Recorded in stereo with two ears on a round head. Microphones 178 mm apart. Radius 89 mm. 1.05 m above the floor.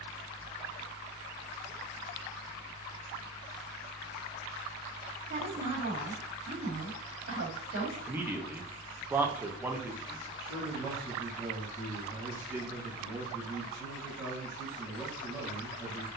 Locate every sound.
5.3 s a woman speaking: 70° right (ahead or behind), 1.8 m
8.1 s a man speaking: 10° right (ahead or behind), 0.7 m
10.4 s a man speaking: 10° right (ahead or behind), 2.5 m